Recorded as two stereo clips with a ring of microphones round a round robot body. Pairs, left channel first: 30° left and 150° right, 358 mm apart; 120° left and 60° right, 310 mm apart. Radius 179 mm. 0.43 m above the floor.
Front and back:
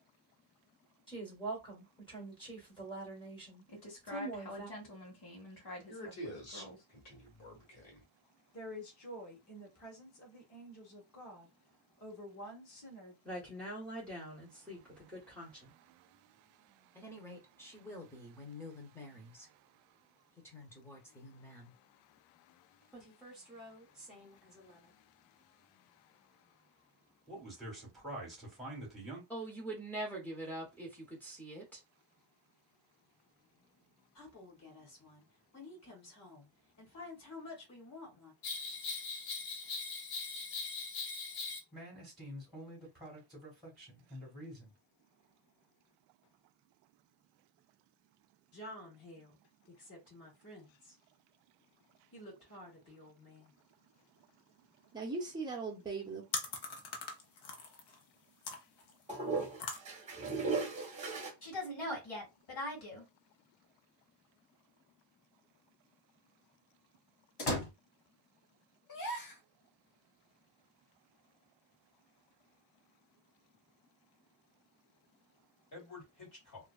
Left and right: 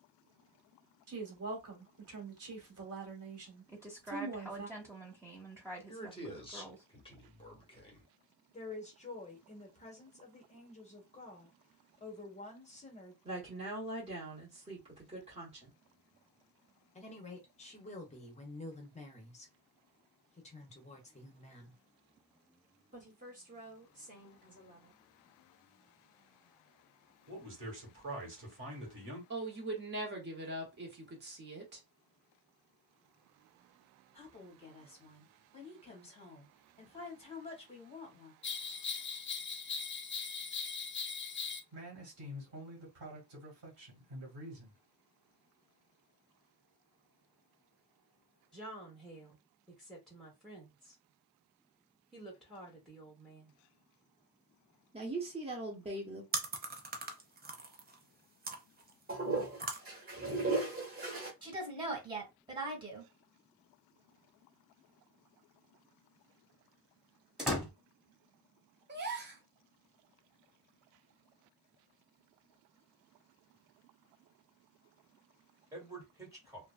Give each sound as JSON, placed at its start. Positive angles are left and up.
{"t": 1.1, "sound": "a woman speaking", "azimuth_deg": -45, "distance_m": 1.5}
{"t": 3.7, "sound": "a woman speaking", "azimuth_deg": 20, "distance_m": 1.4}
{"t": 5.9, "sound": "a man speaking", "azimuth_deg": 50, "distance_m": 1.5}
{"t": 8.5, "sound": "a woman speaking", "azimuth_deg": 55, "distance_m": 1.1}
{"t": 13.2, "sound": "a woman speaking", "azimuth_deg": -50, "distance_m": 1.4}
{"t": 16.9, "sound": "a woman speaking", "azimuth_deg": 100, "distance_m": 0.8}
{"t": 22.9, "sound": "a woman speaking", "azimuth_deg": -65, "distance_m": 1.4}
{"t": 27.3, "sound": "a man speaking", "azimuth_deg": -60, "distance_m": 1.5}
{"t": 29.3, "sound": "a woman speaking", "azimuth_deg": -50, "distance_m": 1.0}
{"t": 34.1, "sound": "a woman speaking", "azimuth_deg": 55, "distance_m": 1.8}
{"t": 38.4, "sound": "a bell", "azimuth_deg": 65, "distance_m": 0.7}
{"t": 41.7, "sound": "a man speaking", "azimuth_deg": -60, "distance_m": 1.6}
{"t": 48.5, "sound": "a woman speaking", "azimuth_deg": 30, "distance_m": 1.4}
{"t": 54.9, "sound": "a woman speaking", "azimuth_deg": -90, "distance_m": 0.7}
{"t": 56.3, "sound": "chewing", "azimuth_deg": 5, "distance_m": 0.8}
{"t": 59.1, "sound": "a toilet flushing", "azimuth_deg": -95, "distance_m": 1.0}
{"t": 61.4, "sound": "a woman speaking", "azimuth_deg": 15, "distance_m": 2.0}
{"t": 67.4, "sound": "a door slam", "azimuth_deg": 30, "distance_m": 1.7}
{"t": 68.9, "sound": "a gasp", "azimuth_deg": -5, "distance_m": 1.1}
{"t": 75.7, "sound": "a man speaking", "azimuth_deg": 15, "distance_m": 2.0}